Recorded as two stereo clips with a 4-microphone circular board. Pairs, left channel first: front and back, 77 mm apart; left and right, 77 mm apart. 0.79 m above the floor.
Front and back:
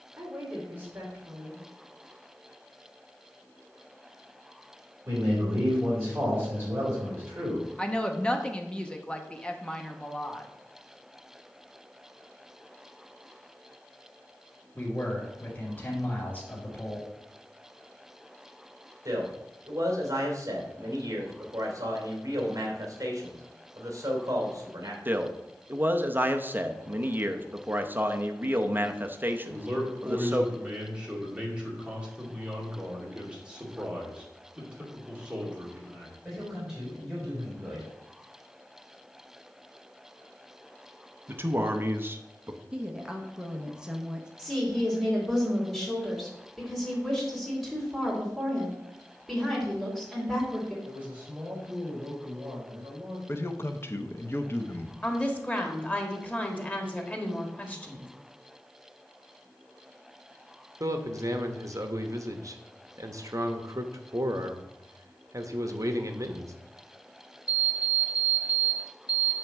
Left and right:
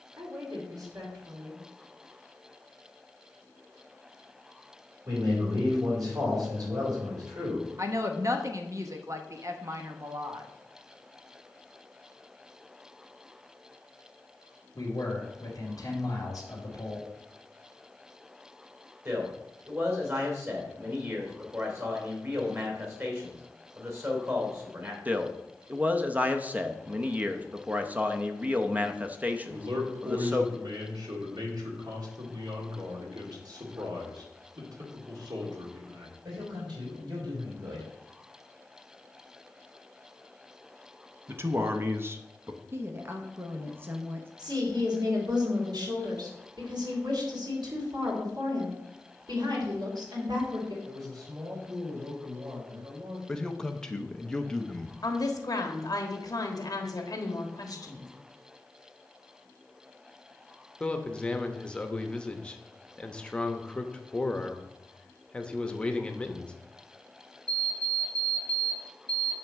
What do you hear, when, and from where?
0.2 s a woman speaking: 115° right, 3 m
5.0 s a man speaking: 120° right, 4 m
7.8 s a woman speaking: 70° right, 0.9 m
14.8 s a man speaking: 65° left, 2.5 m
19.1 s a man speaking: 135° right, 2.5 m
25.1 s a man speaking: 145° right, 0.6 m
29.4 s a man speaking: 105° right, 2 m
36.2 s a man speaking: 95° right, 3.5 m
41.3 s a man speaking: 135° right, 0.7 m
42.7 s a woman speaking: 110° right, 0.8 m
44.4 s a woman speaking: 95° right, 2.5 m
50.9 s a man speaking: 110° right, 3.5 m
53.3 s a man speaking: 15° left, 0.7 m
55.0 s a woman speaking: 70° left, 1.4 m
60.8 s a man speaking: 160° left, 0.8 m
67.5 s an alarm clock: 105° right, 1.4 m